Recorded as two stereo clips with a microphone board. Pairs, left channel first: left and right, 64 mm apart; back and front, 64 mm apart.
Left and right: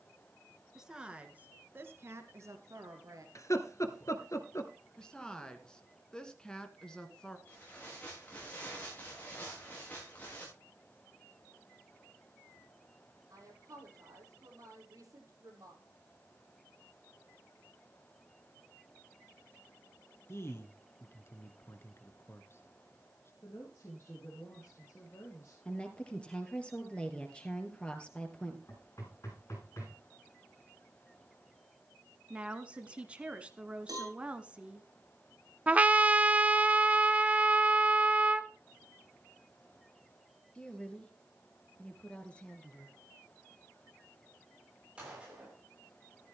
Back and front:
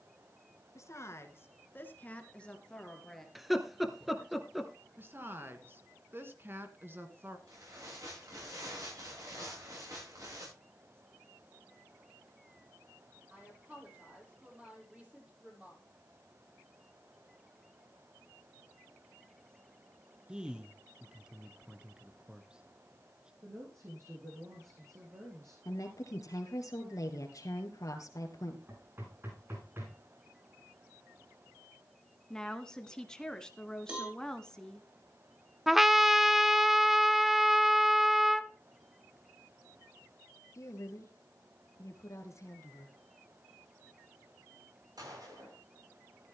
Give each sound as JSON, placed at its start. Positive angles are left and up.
{"t": 0.8, "sound": "a woman speaking", "azimuth_deg": -170, "distance_m": 2.0}
{"t": 3.4, "sound": "laughter", "azimuth_deg": 90, "distance_m": 1.7}
{"t": 5.0, "sound": "a woman speaking", "azimuth_deg": 20, "distance_m": 2.0}
{"t": 7.5, "sound": "tearing paper", "azimuth_deg": 30, "distance_m": 7.0}
{"t": 13.3, "sound": "a woman speaking", "azimuth_deg": -65, "distance_m": 5.5}
{"t": 20.3, "sound": "a man speaking", "azimuth_deg": 70, "distance_m": 1.6}
{"t": 23.4, "sound": "a woman speaking", "azimuth_deg": 45, "distance_m": 4.0}
{"t": 25.6, "sound": "a woman speaking", "azimuth_deg": 160, "distance_m": 3.0}
{"t": 28.7, "sound": "knocking", "azimuth_deg": 50, "distance_m": 10.0}
{"t": 32.3, "sound": "a woman speaking", "azimuth_deg": -120, "distance_m": 1.3}
{"t": 33.9, "sound": "a cowbell", "azimuth_deg": -65, "distance_m": 9.5}
{"t": 35.7, "sound": "a trumpet", "azimuth_deg": -75, "distance_m": 0.6}
{"t": 40.5, "sound": "a woman speaking", "azimuth_deg": 160, "distance_m": 2.0}
{"t": 45.0, "sound": "a gunshot", "azimuth_deg": -15, "distance_m": 8.0}